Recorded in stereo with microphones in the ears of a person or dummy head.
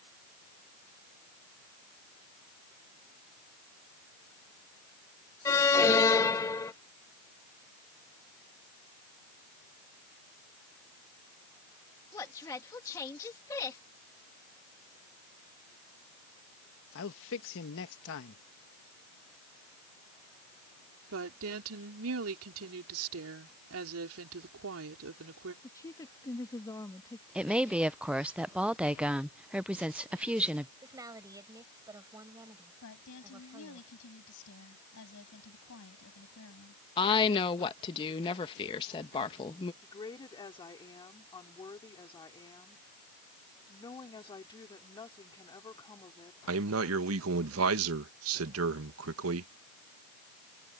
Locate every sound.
5.5 s an alarm: 15° left (ahead or behind)
12.1 s a woman speaking: 15° left (ahead or behind)
16.9 s a man speaking: 70° left (ahead or behind)
21.1 s a woman speaking: 80° right
25.6 s a woman speaking: 15° left (ahead or behind)
27.4 s a woman speaking: 5° right (ahead or behind)
30.8 s a woman speaking: 20° right (ahead or behind)
32.8 s a woman speaking: 75° left (ahead or behind)
37.0 s a woman speaking: 25° left (ahead or behind)
39.8 s a woman speaking: 20° left (ahead or behind)
46.5 s a man speaking: 75° right (ahead or behind)